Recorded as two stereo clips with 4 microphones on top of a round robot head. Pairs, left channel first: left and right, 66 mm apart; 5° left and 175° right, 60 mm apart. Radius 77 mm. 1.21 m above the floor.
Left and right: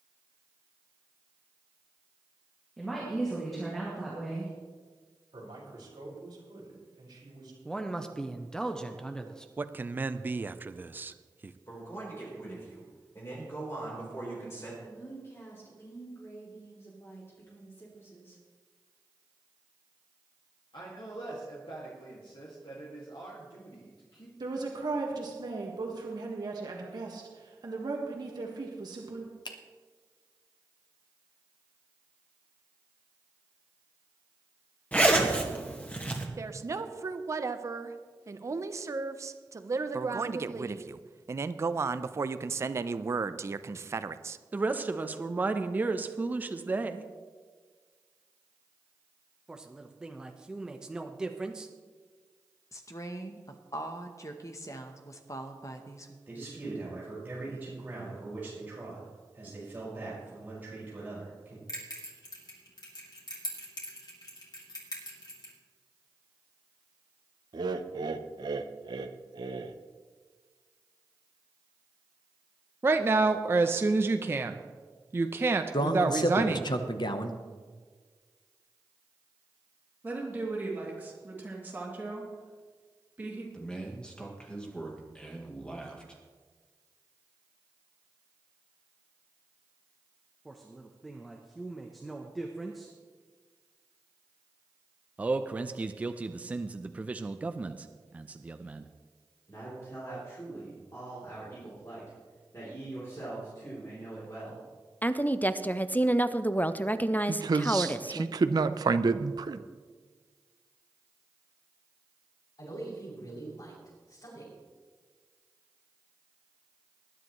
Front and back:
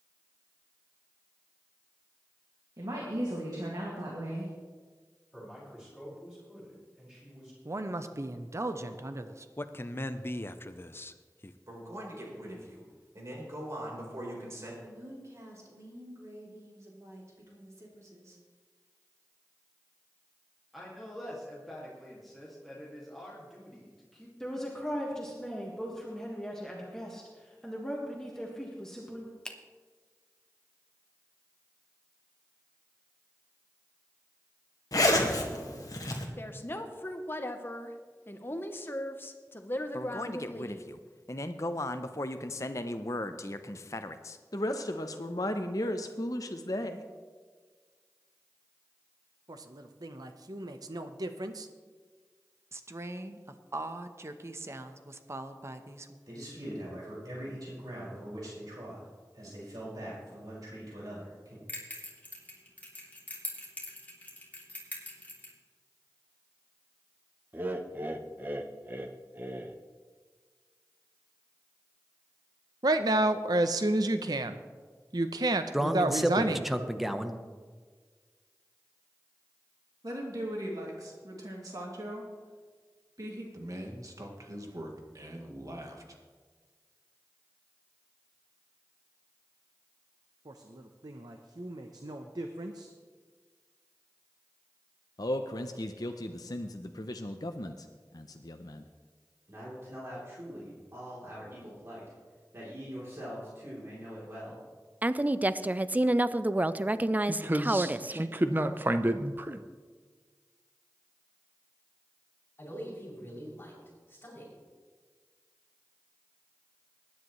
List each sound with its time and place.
2.8 s a woman speaking: straight behind, 2 m
5.3 s a man speaking: 95° right, 5 m
7.7 s a man speaking: 170° left, 0.7 m
9.6 s a man speaking: 30° right, 0.6 m
11.7 s a man speaking: 150° left, 4 m
14.8 s a woman speaking: 150° left, 3 m
20.7 s a man speaking: 95° left, 2 m
24.4 s a woman speaking: 75° right, 1.7 m
29.4 s a finger snap: 80° left, 1.2 m
34.9 s a zipper: 20° left, 1.8 m
36.4 s a woman speaking: 45° right, 1.0 m
39.9 s a man speaking: 40° right, 0.6 m
44.5 s a woman speaking: 25° right, 0.9 m
49.5 s a man speaking: 170° right, 0.9 m
52.7 s a woman speaking: 140° left, 0.9 m
56.3 s a man speaking: 155° right, 5.5 m
61.7 s a bell: 70° left, 3 m
67.5 s laughter: 110° right, 0.8 m
72.8 s a woman speaking: 150° right, 0.6 m
75.7 s a man speaking: 100° left, 1.0 m
80.0 s a woman speaking: 155° right, 2.5 m
83.5 s a man speaking: 170° left, 2 m
90.5 s a man speaking: straight behind, 0.8 m
95.2 s a man speaking: 20° right, 0.5 m
99.5 s a man speaking: 145° left, 3.5 m
105.0 s a woman speaking: 140° left, 0.5 m
107.3 s a man speaking: 115° right, 0.6 m
112.6 s a man speaking: 60° left, 6.5 m